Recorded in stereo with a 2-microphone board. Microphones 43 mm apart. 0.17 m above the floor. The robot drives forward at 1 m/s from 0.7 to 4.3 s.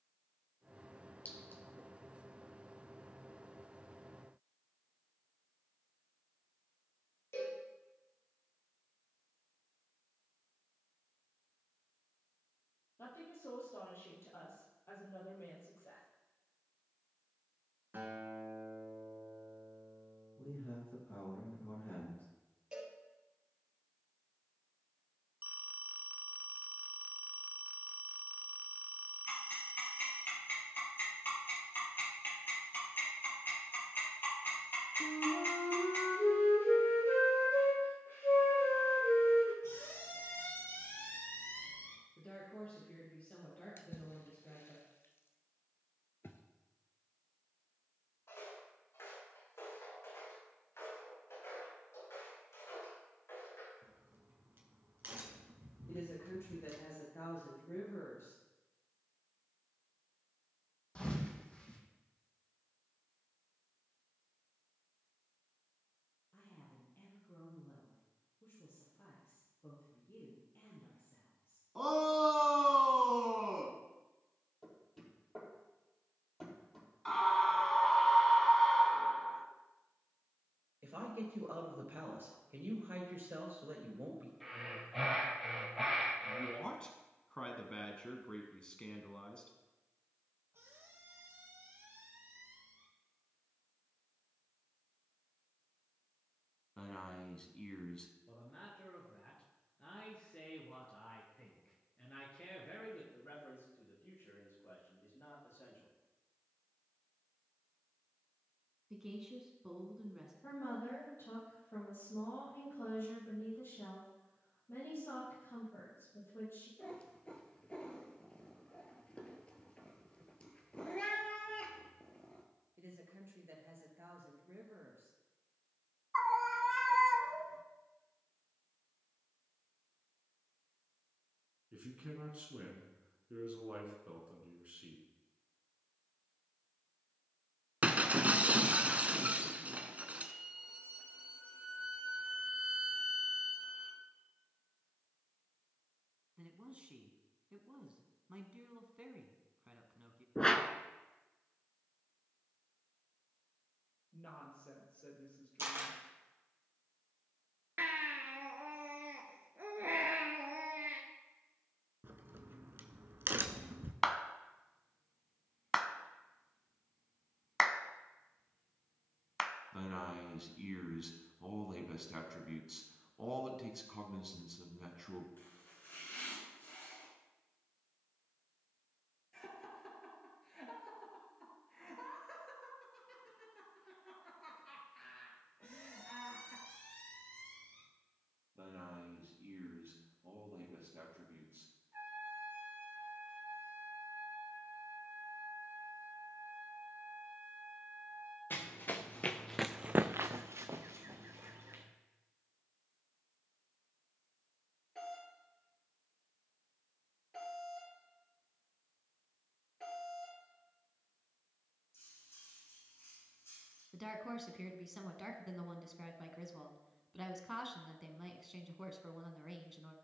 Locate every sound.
1.2 s a clink: 40° left (ahead or behind), 2 m; by 1.6 s 50° left (ahead or behind), 1.8 m
7.3 s a cowbell: 70° left (ahead or behind), 4.5 m
13.0 s a woman speaking: 70° left (ahead or behind), 4 m
17.9 s a guitar: 50° right (ahead or behind), 2 m
20.4 s a man speaking: 50° left (ahead or behind), 5.5 m
22.7 s a cowbell: 20° right (ahead or behind), 4 m
25.4 s a phone ringing: 45° right (ahead or behind), 0.8 m
29.3 s ticking: 50° left (ahead or behind), 4.5 m
35.0 s a flute: 65° left (ahead or behind), 3.5 m
39.6 s a squeak: 85° left, 6.5 m
42.2 s a woman speaking: 35° left (ahead or behind), 3.5 m
43.8 s a splash: 65° left (ahead or behind), 1.1 m
48.3 s footsteps: 80° left, 5 m; by 53.7 s 85° left, 9 m
53.8 s a crack: 50° right (ahead or behind), 2.5 m
55.9 s a woman speaking: 75° left (ahead or behind), 6 m
61.0 s a thud: 25° left (ahead or behind), 2 m
66.3 s a woman speaking: 55° left (ahead or behind), 4 m
71.8 s a shout: 10° right (ahead or behind), 1.5 m
74.6 s knocking: 10° left (ahead or behind), 4.5 m
77.0 s a scream: 10° left (ahead or behind), 1.2 m
80.8 s a woman speaking: 55° right (ahead or behind), 4 m
84.4 s breathing: centre (ahead or behind), 3.5 m
86.2 s a man speaking: 20° left (ahead or behind), 1.1 m
90.5 s a squeak: 70° right (ahead or behind), 2 m
96.8 s a man speaking: 15° left (ahead or behind), 1.3 m
98.3 s a man speaking: 30° left (ahead or behind), 2.5 m
103.1 s a man speaking: 70° left (ahead or behind), 6 m
108.9 s a woman speaking: 10° right (ahead or behind), 1.8 m
110.4 s a woman speaking: 75° left (ahead or behind), 6 m
116.8 s a cat meowing: 25° left (ahead or behind), 1.8 m
122.8 s a woman speaking: 65° right (ahead or behind), 3 m
126.1 s a scream: 5° left (ahead or behind), 1.3 m
131.7 s a man speaking: 30° right (ahead or behind), 2.5 m
137.8 s breaking glass: 35° right (ahead or behind), 0.8 m
140.2 s a violin: 15° right (ahead or behind), 3 m
146.4 s a man speaking: 30° right (ahead or behind), 1.5 m
150.3 s a whoosh: 20° left (ahead or behind), 0.9 m
154.1 s a woman speaking: 35° left (ahead or behind), 3.5 m
155.6 s a camera shutter: 65° right (ahead or behind), 3 m
157.8 s a baby crying: 55° right (ahead or behind), 1.5 m
162.0 s a crack: 60° right (ahead or behind), 0.7 m
164.0 s a clap: 5° left (ahead or behind), 0.8 m
169.7 s a man speaking: 10° right (ahead or behind), 1.7 m
175.4 s chopping: 55° left (ahead or behind), 6 m
179.3 s laughter: 10° left (ahead or behind), 3 m
185.6 s a squeak: 50° left (ahead or behind), 4 m
188.6 s a man speaking: 65° right (ahead or behind), 3.5 m
191.9 s a trumpet: 55° right (ahead or behind), 1.4 m
198.5 s running footsteps: 50° left (ahead or behind), 1.7 m; by 201.8 s 80° right, 2.5 m
204.9 s a doorbell: 15° left (ahead or behind), 4 m
211.9 s cutlery clinking: 70° left (ahead or behind), 5.5 m
213.9 s a woman speaking: 5° right (ahead or behind), 1.3 m